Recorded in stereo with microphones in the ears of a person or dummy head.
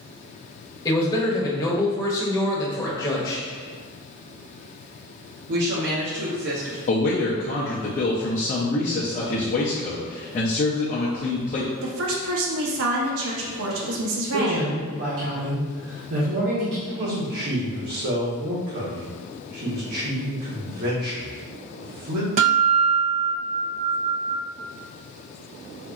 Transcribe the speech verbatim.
It was better to have a noble for a signor than for a judge. We shall manage to exist. A waiter conjured the bill from some recess of his waistcoat and served it on a clean plate. The first person we saw in the church porch was Missus Ray. Like Calvin, if Marie wasn't cheap herself, no kind. She was cheap in convention. Flip.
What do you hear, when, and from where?
0.8 s a man speaking: 15° left (ahead or behind), 0.9 m
5.5 s a woman speaking: 60° right (ahead or behind), 0.6 m
6.9 s a man speaking: 45° left (ahead or behind), 0.6 m
11.8 s a woman speaking: 85° right, 0.8 m
14.3 s a man speaking: 65° right (ahead or behind), 1.0 m
16.9 s a man speaking: 55° right (ahead or behind), 1.1 m
22.4 s a guitar: 40° right (ahead or behind), 0.7 m